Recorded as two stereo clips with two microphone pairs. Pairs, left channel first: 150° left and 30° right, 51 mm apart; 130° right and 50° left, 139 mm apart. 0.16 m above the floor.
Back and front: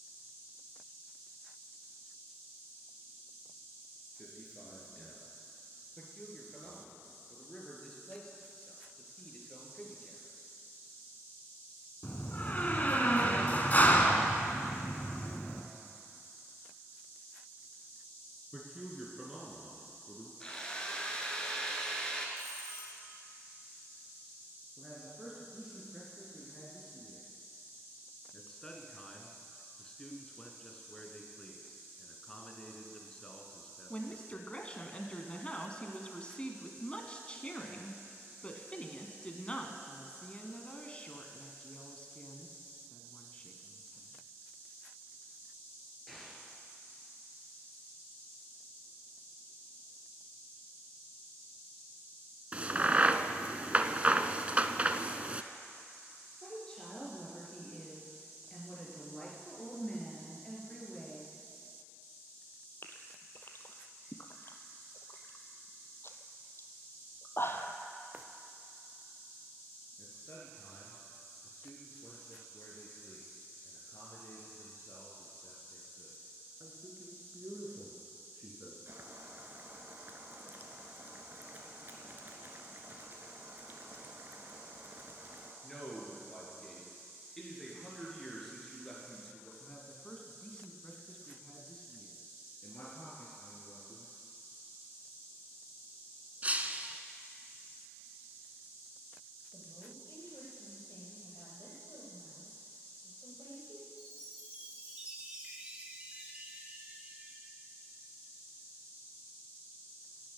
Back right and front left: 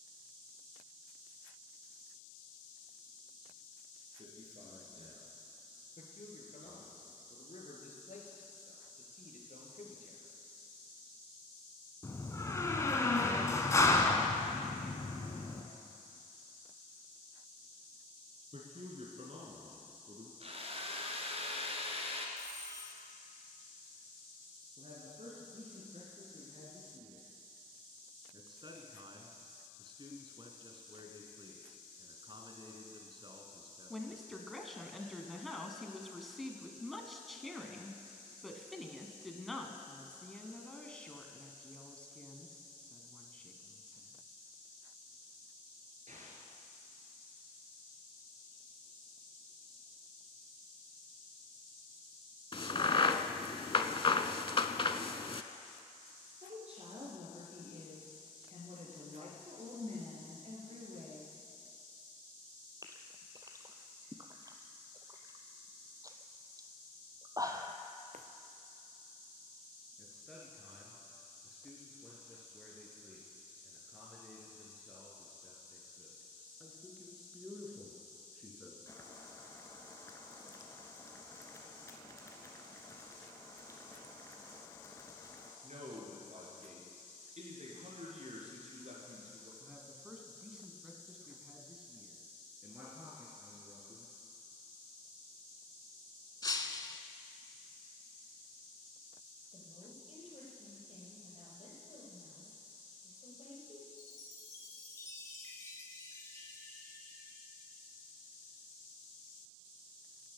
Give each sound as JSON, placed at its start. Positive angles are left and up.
{"t": 4.2, "sound": "a man speaking", "azimuth_deg": 85, "distance_m": 3.0}
{"t": 6.0, "sound": "a man speaking", "azimuth_deg": -135, "distance_m": 2.5}
{"t": 12.0, "sound": "a door slam", "azimuth_deg": 180, "distance_m": 1.0}
{"t": 18.5, "sound": "a man speaking", "azimuth_deg": 50, "distance_m": 1.5}
{"t": 20.4, "sound": "a drill", "azimuth_deg": 80, "distance_m": 1.4}
{"t": 22.4, "sound": "a bell", "azimuth_deg": -15, "distance_m": 1.2}
{"t": 24.8, "sound": "a man speaking", "azimuth_deg": 50, "distance_m": 2.5}
{"t": 28.3, "sound": "a man speaking", "azimuth_deg": 85, "distance_m": 1.5}
{"t": 33.9, "sound": "a woman speaking", "azimuth_deg": 140, "distance_m": 1.0}
{"t": 39.9, "sound": "a woman speaking", "azimuth_deg": 160, "distance_m": 1.1}
{"t": 46.1, "sound": "an explosion", "azimuth_deg": 60, "distance_m": 1.7}
{"t": 52.5, "sound": "a crack", "azimuth_deg": -85, "distance_m": 0.5}
{"t": 56.4, "sound": "a woman speaking", "azimuth_deg": 80, "distance_m": 3.0}
{"t": 62.8, "sound": "a gasp", "azimuth_deg": 115, "distance_m": 0.8}
{"t": 68.1, "sound": "footsteps", "azimuth_deg": 25, "distance_m": 1.1}
{"t": 70.0, "sound": "a man speaking", "azimuth_deg": 145, "distance_m": 2.0}
{"t": 76.6, "sound": "a man speaking", "azimuth_deg": -35, "distance_m": 2.5}
{"t": 78.9, "sound": "boiling", "azimuth_deg": -60, "distance_m": 1.3}
{"t": 85.6, "sound": "a man speaking", "azimuth_deg": 70, "distance_m": 3.0}
{"t": 89.6, "sound": "a man speaking", "azimuth_deg": 125, "distance_m": 1.2}
{"t": 92.6, "sound": "a man speaking", "azimuth_deg": 125, "distance_m": 2.0}
{"t": 96.4, "sound": "breaking glass", "azimuth_deg": -75, "distance_m": 0.7}
{"t": 99.5, "sound": "a woman speaking", "azimuth_deg": -170, "distance_m": 4.0}
{"t": 104.0, "sound": "a chime", "azimuth_deg": -75, "distance_m": 1.4}